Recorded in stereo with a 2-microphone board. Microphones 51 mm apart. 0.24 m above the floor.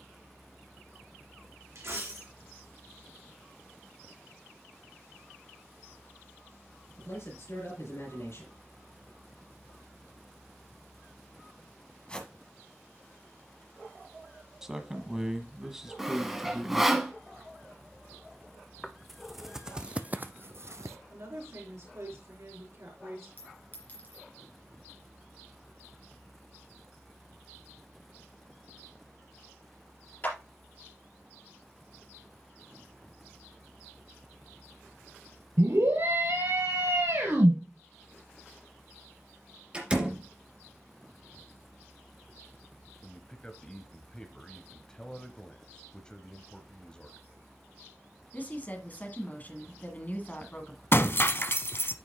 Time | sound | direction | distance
1.8 | a dropped coin | 65° right (ahead or behind) | 3 m
7.0 | a man speaking | 60° left (ahead or behind) | 4.5 m
12.1 | a whoosh | 20° left (ahead or behind) | 1.5 m
14.6 | a man speaking | 10° right (ahead or behind) | 1.4 m
16.0 | sawing | 5° right (ahead or behind) | 1.4 m
18.8 | footsteps | 10° left (ahead or behind) | 1.1 m
21.1 | a woman speaking | 70° right (ahead or behind) | 4 m
23.4 | a clink | 40° left (ahead or behind) | 2.5 m
30.2 | a clap | 40° left (ahead or behind) | 3.5 m
35.6 | a scream | 70° right (ahead or behind) | 4.5 m
39.7 | a door slam | 20° right (ahead or behind) | 3 m
43.0 | a man speaking | 15° left (ahead or behind) | 0.9 m
48.3 | a woman speaking | 35° left (ahead or behind) | 1.9 m
50.9 | breaking glass | 50° left (ahead or behind) | 0.6 m